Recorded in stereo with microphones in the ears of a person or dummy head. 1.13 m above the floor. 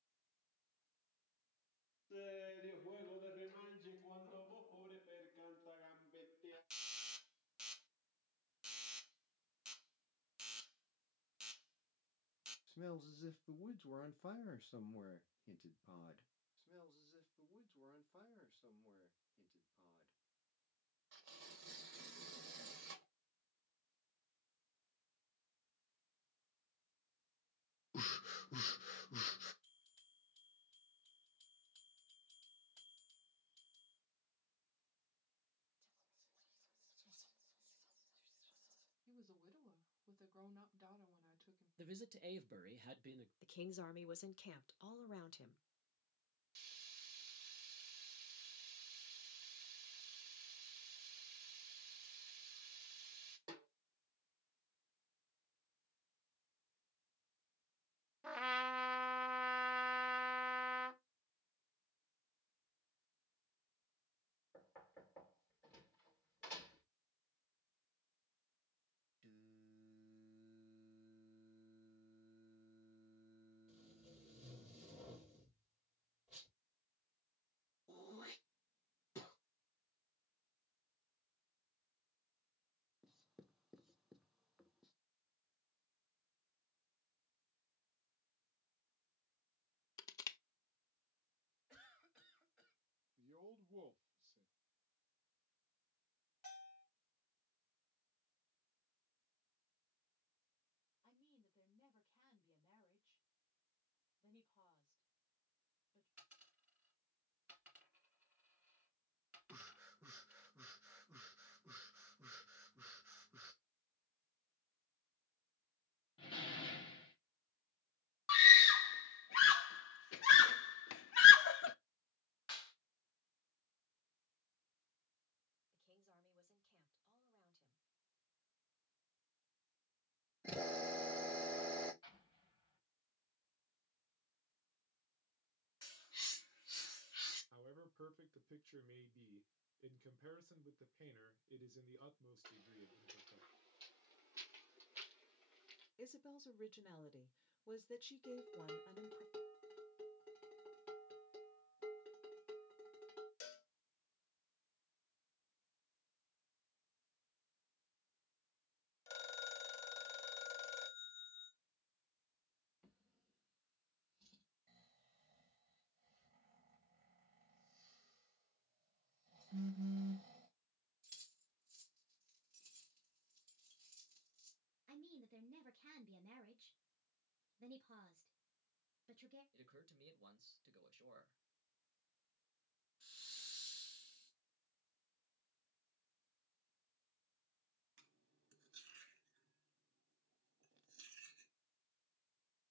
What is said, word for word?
Serio juego de remanche quando muore per cantagambettea. Smells as if the woods were on fire somewhere, hinted Pod. Smells as if the woods were on fire somewhere, hinted Pod. He was a widower with a grown-up daughter when I took him. The visit to Avebury had been... A... The king's army was encamped all around him. The old wolf said. I mean that there never can be a marriage. Then he paused. But... The king's army was encamped all around him. However perfect the picture may be, in comparison with the painter, it is in the utmost degree of imperfection. Isabel's originality was that she gave one an impression. Mm-hmm. I mean that there never can be a marriage. Then he paused. But Tregear... It occurred to me at once to go ashore.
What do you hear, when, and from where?
2.1 s laughter: 45° left (ahead or behind), 0.9 m; by 6.6 s 35° left (ahead or behind), 3.5 m
6.7 s a doorbell: 5° right (ahead or behind), 0.6 m
12.7 s a man speaking: 60° left (ahead or behind), 0.7 m
16.6 s a man speaking: 5° left (ahead or behind), 3 m
21.1 s tearing paper: 70° right (ahead or behind), 1.5 m
27.9 s breathing: 30° left (ahead or behind), 0.6 m
29.6 s a bell: 5° right (ahead or behind), 4 m
35.8 s whispering: 10° right (ahead or behind), 0.6 m
39.1 s a woman speaking: 20° right (ahead or behind), 3 m
41.8 s a man speaking: 45° right (ahead or behind), 0.8 m
43.4 s a woman speaking: 85° left, 0.8 m
46.5 s frying: 55° right (ahead or behind), 1.0 m
53.5 s a snare drum: 25° right (ahead or behind), 2 m
58.2 s a trumpet: 10° right (ahead or behind), 0.6 m
64.5 s knocking: 5° left (ahead or behind), 3.5 m
69.2 s singing: 75° right (ahead or behind), 1.2 m
73.7 s tape being pulled: 5° right (ahead or behind), 3.5 m
77.9 s throat clearing: 15° left (ahead or behind), 1.5 m
83.0 s writing: 5° right (ahead or behind), 0.5 m
90.0 s crushing: 20° left (ahead or behind), 0.6 m
91.7 s a cough: 5° right (ahead or behind), 4 m
93.2 s a man speaking: 35° right (ahead or behind), 1.8 m
96.4 s a bell: 40° left (ahead or behind), 3 m
101.0 s a woman speaking: 25° left (ahead or behind), 2.5 m
106.2 s a dropped coin: 10° right (ahead or behind), 4 m
109.5 s breathing: 10° right (ahead or behind), 1.0 m
116.2 s a door slam: 25° left (ahead or behind), 1.6 m
118.3 s a scream: 75° left (ahead or behind), 0.6 m
122.5 s a clap: 20° left (ahead or behind), 1.5 m
125.7 s a woman speaking: centre (ahead or behind), 3.5 m
130.4 s a drill: 15° right (ahead or behind), 2.5 m
132.0 s an explosion: 25° left (ahead or behind), 3.5 m
135.8 s a bird: 20° left (ahead or behind), 3 m
137.5 s a man speaking: 80° right, 1.1 m
142.4 s footsteps: 45° right (ahead or behind), 2.5 m; by 145.9 s centre (ahead or behind), 2.5 m
146.0 s a woman speaking: 10° left (ahead or behind), 0.8 m
148.2 s dishes clattering: 5° left (ahead or behind), 2.5 m
153.4 s a cowbell: 65° left (ahead or behind), 0.7 m
159.1 s a phone ringing: 20° left (ahead or behind), 1.0 m
162.8 s a drawer: 5° right (ahead or behind), 2.5 m
164.7 s snoring: 45° right (ahead or behind), 2 m
169.5 s a phone buzzing: 60° right (ahead or behind), 0.5 m
171.0 s keys jangling: 45° right (ahead or behind), 1.9 m
174.9 s a woman speaking: 45° right (ahead or behind), 1.1 m
179.5 s a man speaking: 70° right (ahead or behind), 1.7 m
183.0 s a hiss: centre (ahead or behind), 3 m
188.0 s cutlery clinking: 75° right (ahead or behind), 1.3 m